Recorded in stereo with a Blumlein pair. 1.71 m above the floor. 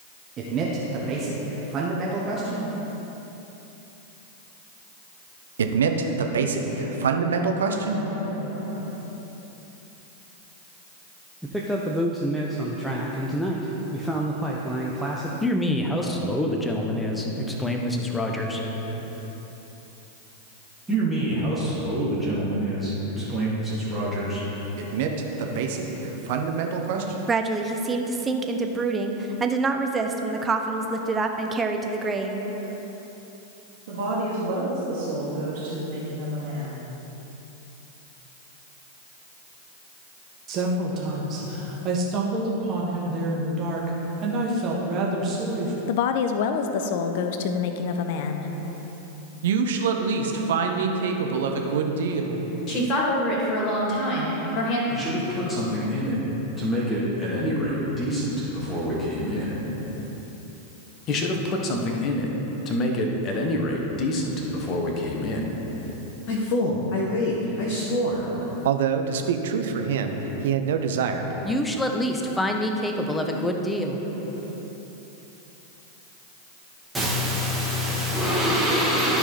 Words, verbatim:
Admit the basic fundamental question. Admit the basic fundamental question. We picked up the boots and mitts on the track, and tonight we found the pipe lying placid. Dear me, how slow the gentleman is, exclaimed Missus Rogers. Dear me, how slow the gentleman is, exclaimed Missus Rogers. Admit the basic fundamental question. Gradually he seemed to sink into brooding, and did not resist when the coffin was lifted up and carried to the grave. The body as well as the soul goes to the picking of a man. Several times I stumbled upon him there in the dark, and I felt rather sorry. The body as well as the soul goes to the making of a man. You shall at least find me capable of a good deal. She thought over it for a long time. Her hand... You should have put something in it, to make it, at any rate, decent before we came in. You should have put something in it, to make it, at any rate, decent before we came in. I fool, I raved, I swore. Although, to speak truth for him, he had no desire. You shall at least find me capable of a good deal.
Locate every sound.
0.4 s a man speaking: 30° right, 1.1 m
5.6 s a man speaking: 65° right, 0.8 m
11.4 s a man speaking: straight ahead, 0.8 m
15.4 s a man speaking: 10° left, 1.0 m
20.9 s a man speaking: 10° right, 2.5 m
24.8 s a man speaking: 50° right, 1.0 m
27.3 s a woman speaking: 20° right, 0.7 m
33.9 s a woman speaking: 55° right, 2.5 m
40.5 s a woman speaking: 35° right, 2 m
45.9 s a woman speaking: 50° left, 0.6 m
49.4 s a woman speaking: 60° right, 0.9 m
52.7 s a woman speaking: 30° left, 3 m
54.9 s a man speaking: 15° left, 2.5 m
61.1 s a man speaking: 30° left, 1.3 m
66.3 s a man speaking: 45° left, 1.4 m
68.7 s a man speaking: 55° right, 0.7 m
71.5 s a woman speaking: 10° left, 0.8 m
77.0 s breathing: 5° right, 2.5 m